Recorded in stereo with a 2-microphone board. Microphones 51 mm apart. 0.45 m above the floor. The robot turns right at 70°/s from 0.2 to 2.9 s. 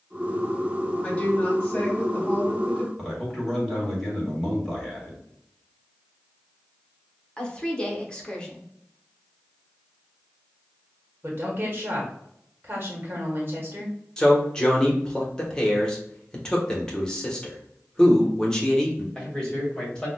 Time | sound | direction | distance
1.0 | a woman speaking | 40° left | 1.8 m
3.0 | a man speaking | centre (ahead or behind) | 1.9 m
7.4 | a woman speaking | 20° left (ahead or behind) | 0.9 m
11.2 | a woman speaking | 45° right (ahead or behind) | 1.3 m
14.2 | a man speaking | 15° left (ahead or behind) | 1.0 m
19.1 | a man speaking | 15° left (ahead or behind) | 1.6 m